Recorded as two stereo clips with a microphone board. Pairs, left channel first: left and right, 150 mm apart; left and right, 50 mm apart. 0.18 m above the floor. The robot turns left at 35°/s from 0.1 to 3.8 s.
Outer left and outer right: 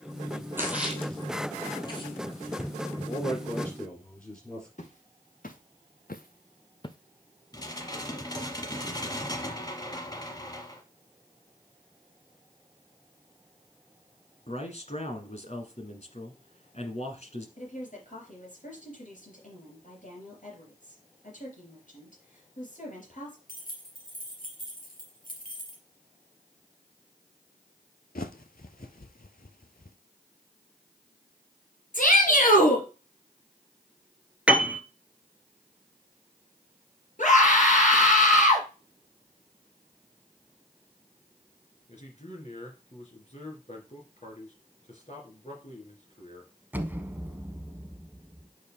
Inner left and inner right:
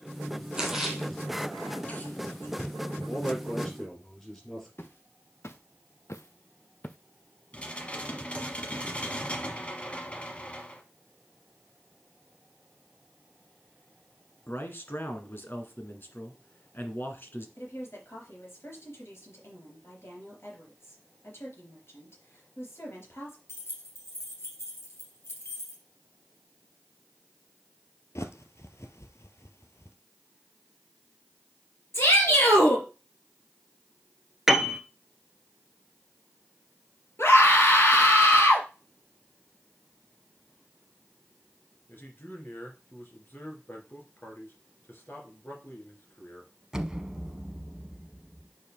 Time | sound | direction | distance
0.6 | a splash | 15° right (ahead or behind) | 2.0 m
2.9 | a man speaking | 50° left | 2 m
4.8 | footsteps | 55° left (ahead or behind) | 1.7 m
7.5 | dishes clattering | 25° left (ahead or behind) | 1.0 m
14.5 | a man speaking | 50° left (ahead or behind) | 1.6 m
17.6 | a woman speaking | 60° left (ahead or behind) | 4 m
23.5 | keys jangling | 70° left (ahead or behind) | 2.5 m
28.1 | a bird | 85° left | 0.6 m
31.9 | a shout | 70° left (ahead or behind) | 3 m
34.5 | a piano | 10° right (ahead or behind) | 0.9 m
37.2 | a scream | 60° left (ahead or behind) | 2.5 m
41.9 | a man speaking | 50° left (ahead or behind) | 2.5 m
46.7 | an explosion | 15° right (ahead or behind) | 0.7 m